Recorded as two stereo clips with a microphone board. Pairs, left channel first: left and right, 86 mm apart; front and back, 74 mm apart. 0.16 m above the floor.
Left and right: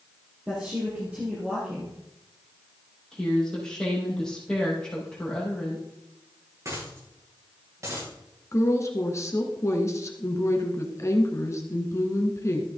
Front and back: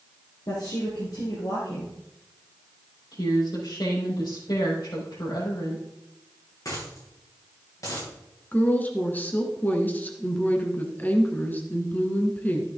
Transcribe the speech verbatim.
Bathsheba continued walking. Tears of shame and despair choked her utterance. Girls wore silk waists embroidered with anchors in blue and pink.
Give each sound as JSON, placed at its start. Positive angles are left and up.
{"t": 0.5, "sound": "a woman speaking", "azimuth_deg": -15, "distance_m": 4.5}
{"t": 3.1, "sound": "a woman speaking", "azimuth_deg": 10, "distance_m": 6.0}
{"t": 6.7, "sound": "a dropped coin", "azimuth_deg": -40, "distance_m": 7.5}
{"t": 8.5, "sound": "a woman speaking", "azimuth_deg": 55, "distance_m": 1.7}